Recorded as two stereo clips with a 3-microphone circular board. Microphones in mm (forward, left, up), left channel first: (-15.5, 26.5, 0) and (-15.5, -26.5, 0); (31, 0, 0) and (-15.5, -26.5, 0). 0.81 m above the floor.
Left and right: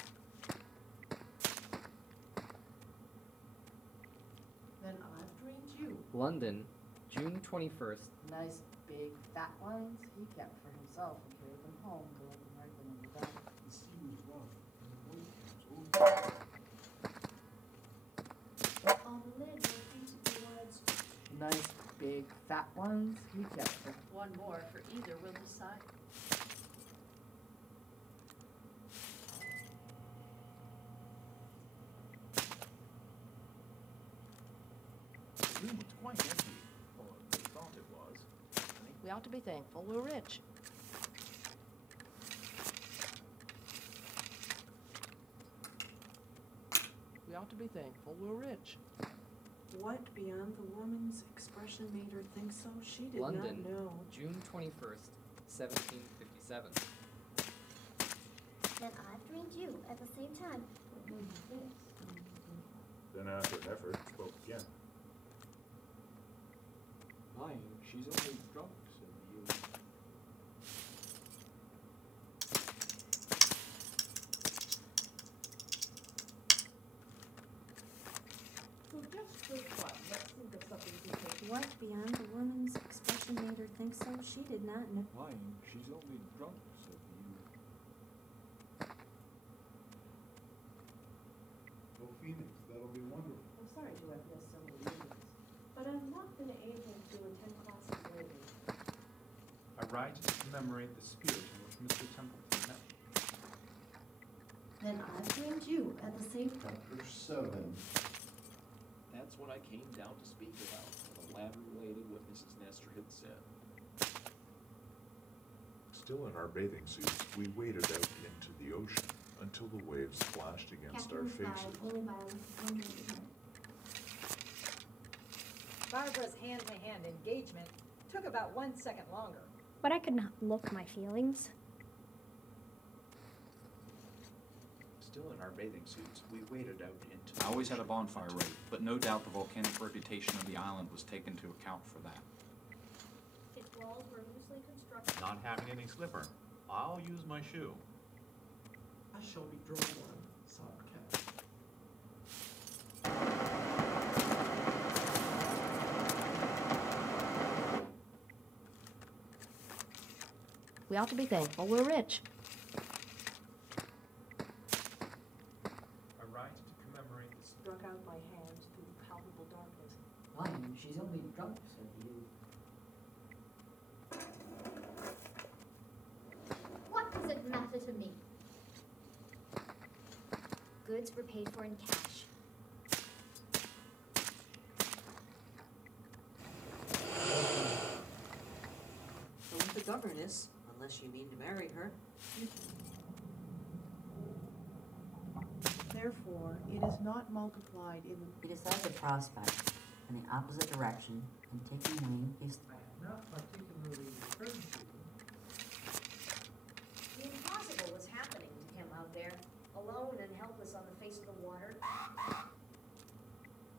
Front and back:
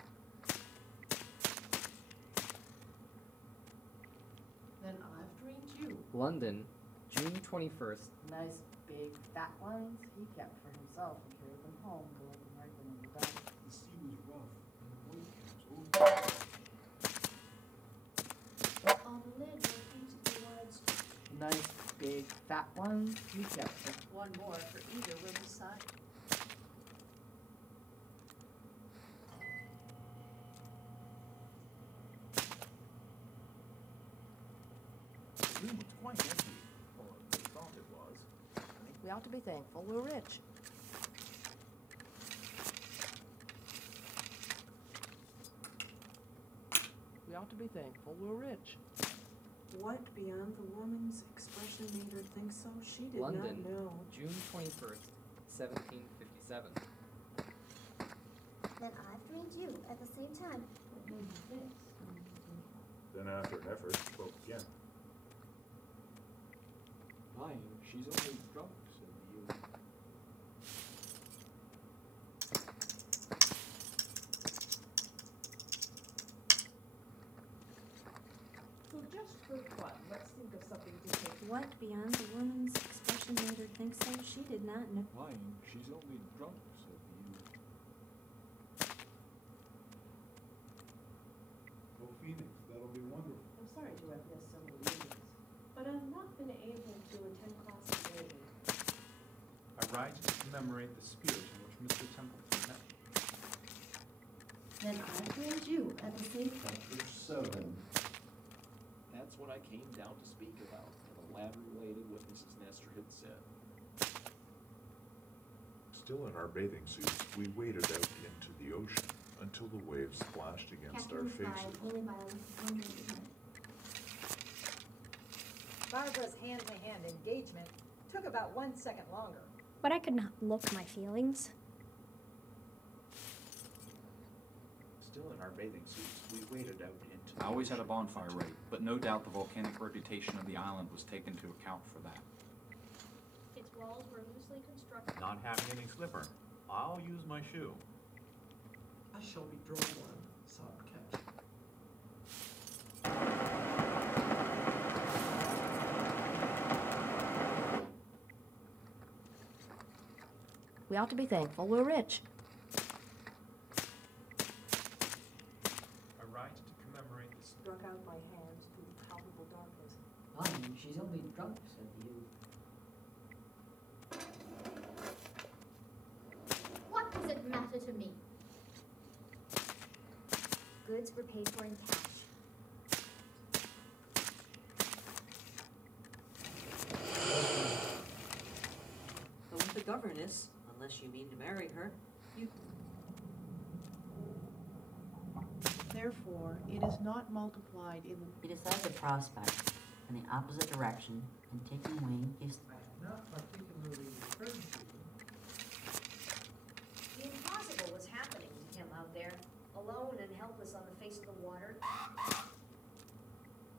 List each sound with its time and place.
4.8 s a woman speaking: 135° left, 8.5 m; by 6.0 s 130° left, 7 m
6.1 s a man speaking: 45° left, 0.8 m
8.2 s a woman speaking: 80° left, 4.5 m
13.6 s a man speaking: 115° left, 7.5 m
15.9 s dishes clattering: 65° right, 0.6 m
19.0 s a woman speaking: 130° left, 4 m
21.3 s a woman speaking: 75° left, 1.3 m
24.1 s a woman speaking: 150° right, 2.5 m
29.3 s a microwave: 135° left, 6.5 m
35.5 s a man speaking: 40° left, 1.3 m
39.0 s a woman speaking: 20° left, 0.6 m
45.6 s crushing: 75° left, 3.5 m
47.3 s a woman speaking: 15° right, 0.5 m
49.7 s a woman speaking: 45° left, 3 m
53.1 s a man speaking: 175° right, 1.0 m
58.8 s a woman speaking: 30° left, 3.5 m
60.9 s a woman speaking: 120° left, 6.5 m
63.1 s a man speaking: 55° left, 2 m
67.3 s a man speaking: 155° left, 2 m
72.4 s typing on a keyboard: straight behind, 1.2 m
78.9 s a woman speaking: 135° left, 3 m
81.4 s a woman speaking: 110° right, 2 m
85.1 s a man speaking: 120° right, 1.2 m
92.0 s a man speaking: 160° left, 8 m
93.6 s a woman speaking: 105° left, 4 m
99.8 s a man speaking: 150° left, 3.5 m
104.8 s a woman speaking: 140° left, 7.5 m
106.6 s a man speaking: 165° left, 4 m
109.1 s a man speaking: 160° left, 2.5 m
115.9 s a man speaking: 70° left, 2 m
120.9 s a woman speaking: 150° left, 7 m
125.9 s a woman speaking: 55° left, 3 m
129.8 s a woman speaking: 105° left, 0.5 m
135.0 s a man speaking: 175° left, 2.5 m
137.4 s a man speaking: 165° left, 1.5 m
143.6 s a woman speaking: 135° left, 3 m
145.2 s a man speaking: 20° right, 1.9 m
149.1 s a woman speaking: 115° left, 9.5 m
153.0 s a pop: 75° left, 4.5 m
160.9 s a woman speaking: 145° right, 0.5 m
166.2 s a man speaking: 110° left, 4 m
167.6 s a woman speaking: 50° left, 4 m
170.3 s a man speaking: 140° left, 7.5 m
174.1 s a drawer: 130° left, 0.7 m
176.9 s a woman speaking: 120° left, 8.5 m
180.8 s a woman speaking: straight ahead, 2 m
186.4 s snoring: 120° left, 9.5 m
189.5 s a man speaking: 80° left, 2 m
192.6 s breathing: 155° left, 8 m
195.9 s a woman speaking: 105° left, 1.3 m
198.4 s a man speaking: 100° right, 3 m
202.7 s a man speaking: 155° left, 9.5 m
207.2 s a woman speaking: 120° left, 9 m
211.8 s an alarm: 120° left, 3.5 m